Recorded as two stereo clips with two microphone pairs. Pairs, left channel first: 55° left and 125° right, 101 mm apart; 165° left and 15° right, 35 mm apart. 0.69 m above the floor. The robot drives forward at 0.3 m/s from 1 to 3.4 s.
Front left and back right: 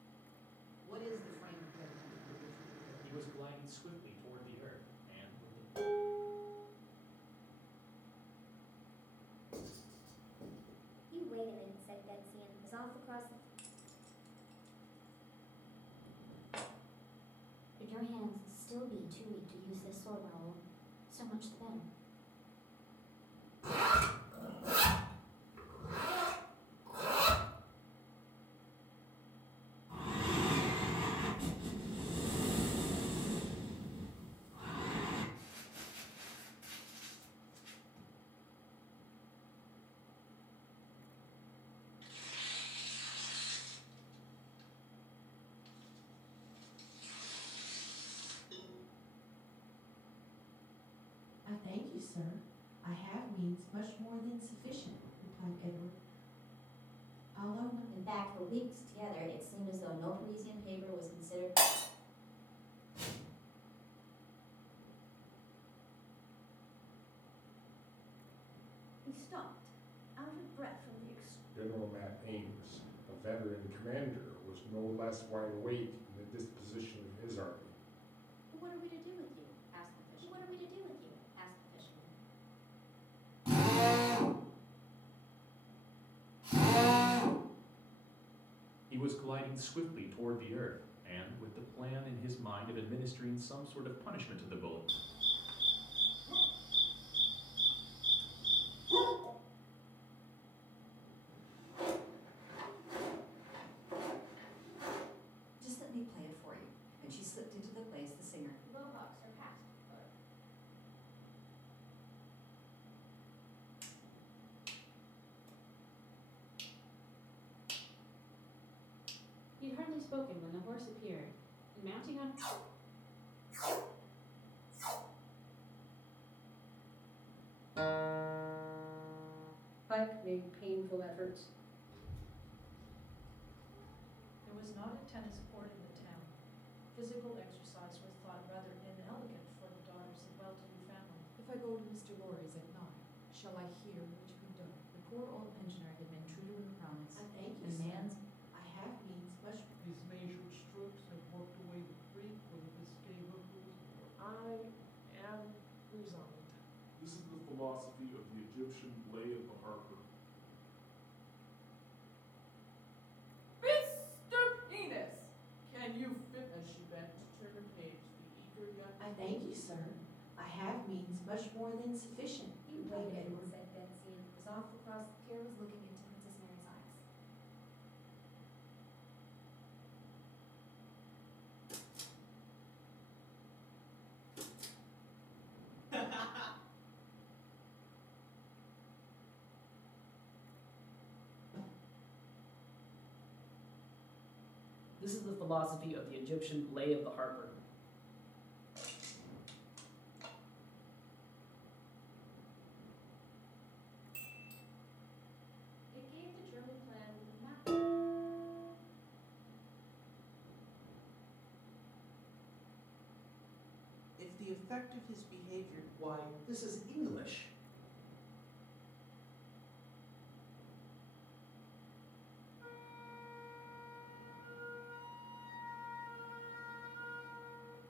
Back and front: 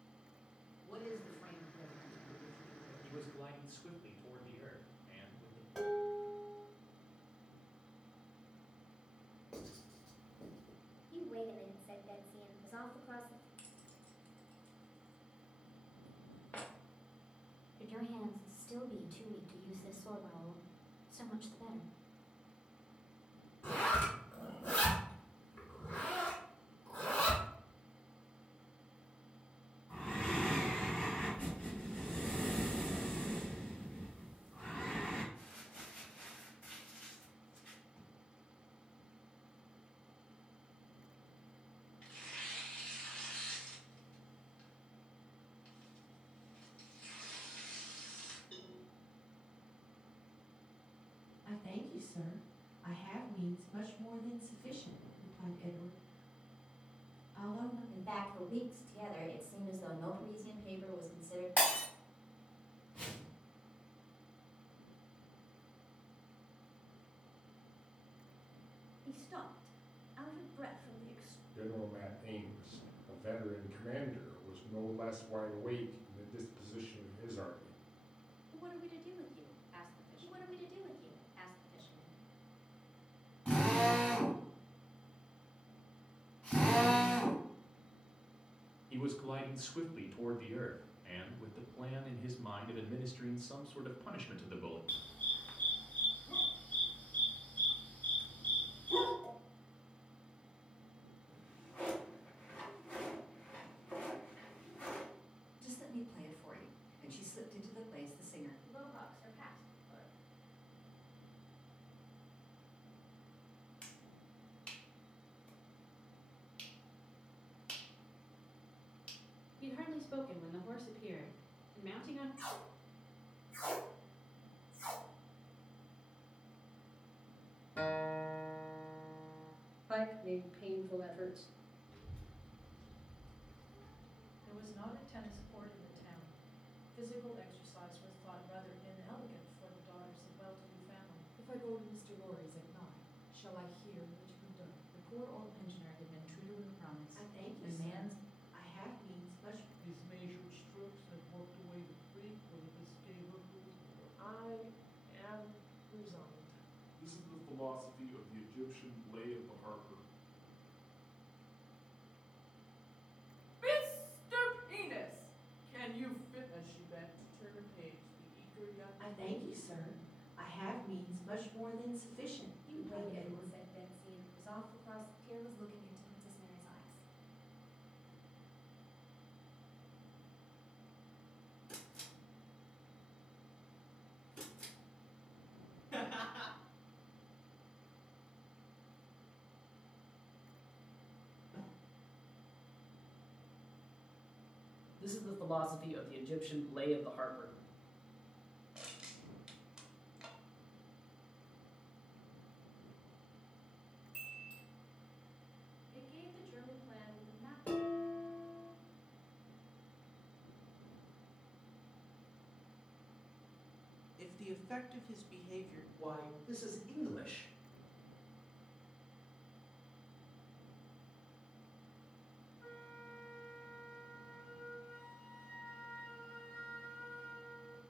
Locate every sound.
0.8 s a man speaking: 170° left, 1.4 m; by 2.9 s 175° left, 1.9 m
3.0 s a man speaking: 165° right, 1.0 m; by 5.7 s 170° right, 1.1 m
5.8 s dishes clattering: 105° right, 0.8 m
9.5 s writing: 145° right, 1.0 m
11.1 s a woman speaking: 175° left, 0.6 m
13.6 s keys jangling: 145° left, 0.6 m
17.8 s a woman speaking: straight behind, 1.6 m
23.6 s a zipper: 170° left, 1.3 m
29.9 s breathing: 155° right, 1.4 m
35.3 s crumpling: 165° left, 1.8 m
42.0 s tearing paper: 145° right, 1.1 m
48.5 s a cowbell: straight behind, 1.0 m
51.5 s a woman speaking: 160° right, 1.9 m
57.9 s a woman speaking: 175° left, 1.8 m
61.6 s breaking glass: 160° right, 1.4 m
62.9 s a whoosh: 170° right, 1.6 m
69.0 s a woman speaking: 80° right, 0.8 m
71.5 s a man speaking: 85° right, 0.7 m
78.5 s a woman speaking: 70° right, 0.7 m
80.2 s a woman speaking: 135° right, 0.8 m
83.5 s a drill: 140° right, 1.9 m
88.9 s a man speaking: 160° right, 0.7 m
94.9 s a dog barking: 175° right, 0.6 m
99.2 s a pop: 170° right, 1.1 m
101.3 s a drawer: 165° right, 1.4 m
105.6 s a woman speaking: 175° left, 1.4 m
108.7 s a woman speaking: 135° right, 1.5 m
113.8 s a finger snap: 145° right, 0.8 m
119.6 s a woman speaking: 155° right, 1.6 m
122.4 s tape being pulled: 140° left, 0.8 m
127.8 s a guitar: 155° right, 0.5 m
129.9 s a woman speaking: 65° right, 0.7 m
131.9 s a child speaking: 175° right, 1.6 m
134.5 s a woman speaking: 150° left, 1.2 m
141.4 s a woman speaking: 150° left, 0.6 m
144.9 s a woman speaking: 170° left, 0.6 m
147.2 s a woman speaking: 140° right, 1.1 m
149.8 s a man speaking: 120° left, 0.7 m
154.2 s a woman speaking: 155° left, 0.5 m
157.0 s a man speaking: 140° right, 1.5 m
163.6 s a shout: 120° right, 1.2 m
166.5 s a woman speaking: 170° right, 1.8 m
169.0 s a woman speaking: 160° left, 1.4 m
172.7 s a woman speaking: 130° left, 1.2 m
175.2 s a woman speaking: 65° right, 0.9 m
181.7 s a camera shutter: 130° right, 1.6 m
185.9 s laughter: 175° left, 1.7 m
191.5 s a snare drum: 160° right, 1.1 m
195.0 s a man speaking: 125° left, 0.5 m
198.8 s crushing: 80° right, 0.6 m
204.1 s a chime: 150° right, 1.3 m
205.9 s a woman speaking: 105° right, 1.0 m
207.7 s dishes clattering: 145° left, 0.8 m
214.2 s a woman speaking: 120° right, 0.5 m
216.0 s a man speaking: 140° right, 1.2 m
222.6 s a flute: 160° left, 1.1 m